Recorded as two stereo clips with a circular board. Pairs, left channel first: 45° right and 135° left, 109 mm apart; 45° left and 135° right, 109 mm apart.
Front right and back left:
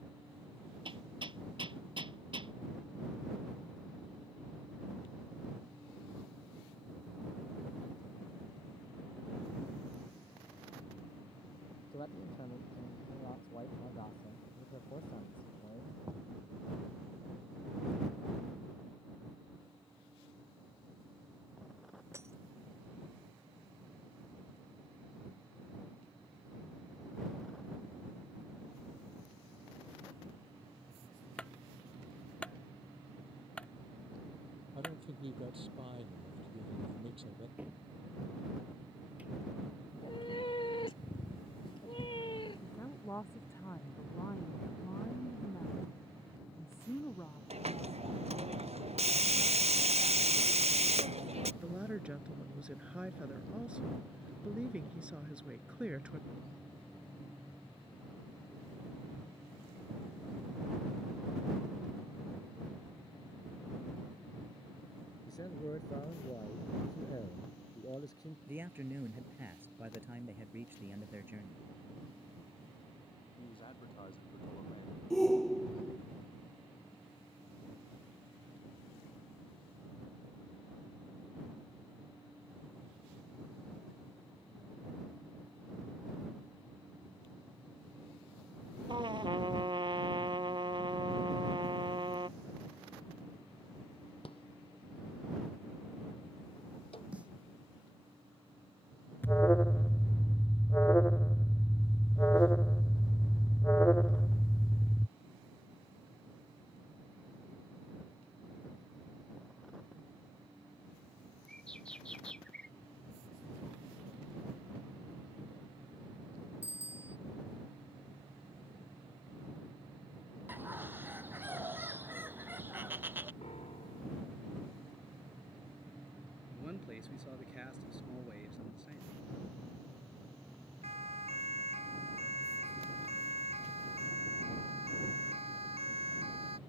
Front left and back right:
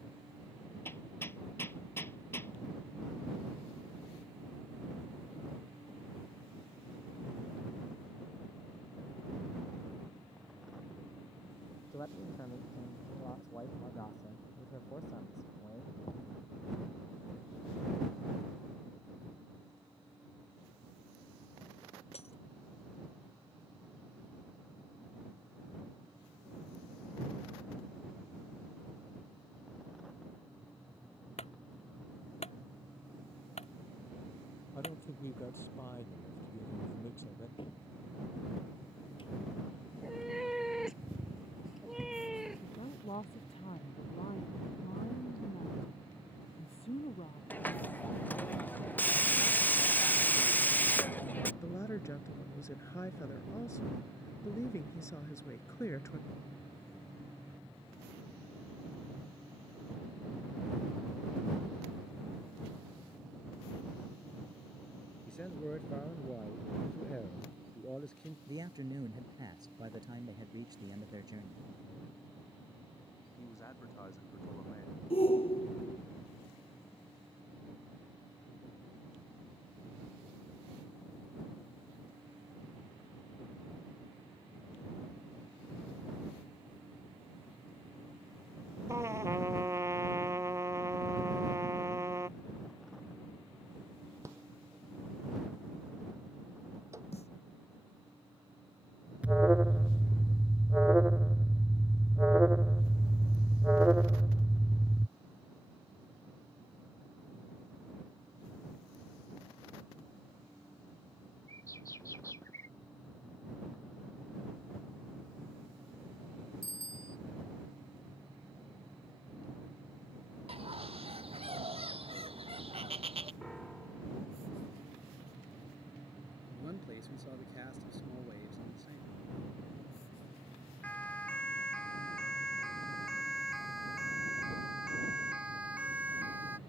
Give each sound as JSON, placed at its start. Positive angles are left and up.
{"t": 0.8, "sound": "hammering", "azimuth_deg": 110}
{"t": 11.9, "sound": "a man speaking", "azimuth_deg": -15}
{"t": 16.0, "sound": "knocking", "azimuth_deg": 80}
{"t": 22.1, "sound": "breaking glass", "azimuth_deg": 70}
{"t": 31.4, "sound": "a clunk", "azimuth_deg": 35}
{"t": 34.7, "sound": "a man speaking", "azimuth_deg": 110}
{"t": 37.6, "sound": "a cupboard door", "azimuth_deg": 60}
{"t": 39.9, "sound": "a cat meowing", "azimuth_deg": -50}
{"t": 42.6, "sound": "a woman speaking", "azimuth_deg": 20}
{"t": 47.5, "sound": "a hiss", "azimuth_deg": 120}
{"t": 51.6, "sound": "a woman speaking", "azimuth_deg": 65}
{"t": 65.3, "sound": "a man speaking", "azimuth_deg": -30}
{"t": 68.5, "sound": "a man speaking", "azimuth_deg": -165}
{"t": 73.4, "sound": "a man speaking", "azimuth_deg": -15}
{"t": 75.1, "sound": "a shout", "azimuth_deg": 40}
{"t": 88.9, "sound": "a trumpet", "azimuth_deg": 165}
{"t": 94.2, "sound": "a rattle", "azimuth_deg": -75}
{"t": 97.1, "sound": "a snare drum", "azimuth_deg": 55}
{"t": 99.2, "sound": "an alarm", "azimuth_deg": -80}
{"t": 111.5, "sound": "a bird", "azimuth_deg": 25}
{"t": 116.6, "sound": "a bicycle bell", "azimuth_deg": 20}
{"t": 120.5, "sound": "a bird", "azimuth_deg": -155}
{"t": 123.4, "sound": "a piano", "azimuth_deg": -35}
{"t": 126.5, "sound": "a man speaking", "azimuth_deg": -150}
{"t": 130.8, "sound": "a siren", "azimuth_deg": 125}